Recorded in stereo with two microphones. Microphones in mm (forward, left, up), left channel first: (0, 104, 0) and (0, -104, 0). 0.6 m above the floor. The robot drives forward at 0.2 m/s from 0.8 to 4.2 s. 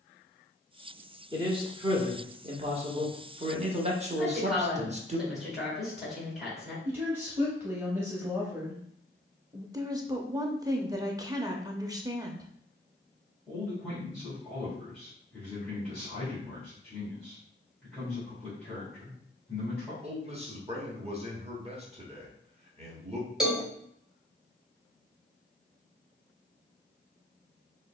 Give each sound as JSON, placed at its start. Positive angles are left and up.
{"t": 1.3, "sound": "a man speaking", "side_deg": -25, "distance_m": 1.3}
{"t": 4.2, "sound": "a woman speaking", "side_deg": 0, "distance_m": 2.5}
{"t": 6.8, "sound": "a woman speaking", "side_deg": -10, "distance_m": 0.9}
{"t": 9.7, "sound": "a woman speaking", "side_deg": -15, "distance_m": 0.6}
{"t": 13.5, "sound": "a man speaking", "side_deg": 5, "distance_m": 2.5}
{"t": 20.0, "sound": "a man speaking", "side_deg": -30, "distance_m": 1.2}
{"t": 23.4, "sound": "a cowbell", "side_deg": 0, "distance_m": 0.8}